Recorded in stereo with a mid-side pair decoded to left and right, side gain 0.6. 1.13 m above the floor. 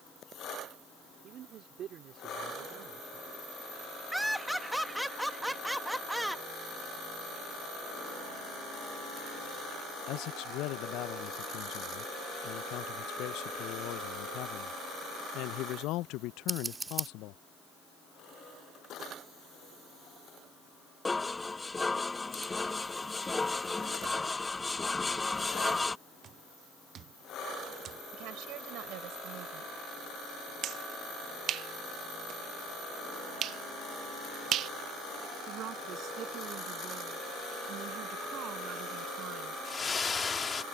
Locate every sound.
1.2 s a man speaking: 55° right
4.1 s laughter: 5° right
10.1 s a man speaking: 70° left
16.5 s scissors: 20° right
21.1 s dishes clattering: 15° left
26.2 s footsteps: 50° right
28.1 s a woman speaking: 65° right
30.6 s a finger snap: 55° right
35.5 s a woman speaking: 55° right
39.6 s a splash: 25° left